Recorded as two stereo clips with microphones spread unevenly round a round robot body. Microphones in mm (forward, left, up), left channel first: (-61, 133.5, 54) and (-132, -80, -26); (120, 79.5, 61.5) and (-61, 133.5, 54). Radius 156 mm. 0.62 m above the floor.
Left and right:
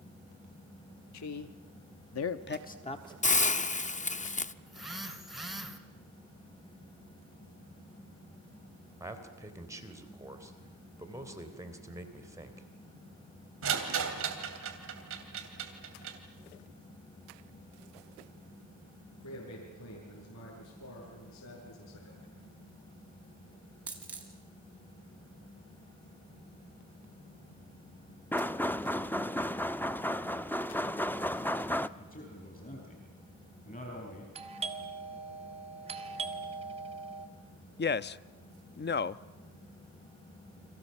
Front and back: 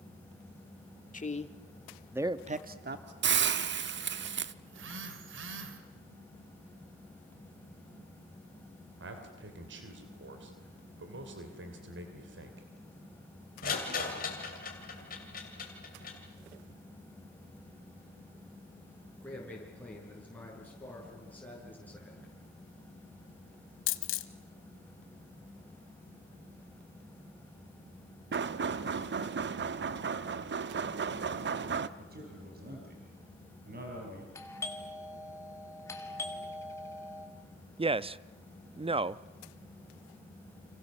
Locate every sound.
1.1 s a man speaking: 30° left, 2.0 m; by 3.1 s 155° left, 1.8 m
3.2 s a hiss: 140° left, 0.9 m
4.7 s a phone buzzing: 165° left, 2.5 m
9.0 s a man speaking: straight behind, 3 m
13.6 s a rattle: 75° right, 2.5 m
19.2 s a man speaking: 65° left, 7.5 m
23.9 s a dropped coin: 15° right, 0.9 m
28.3 s knocking: 165° left, 0.9 m
32.0 s a man speaking: 125° left, 5 m
34.4 s a doorbell: 90° right, 1.6 m
37.8 s a man speaking: 120° left, 0.7 m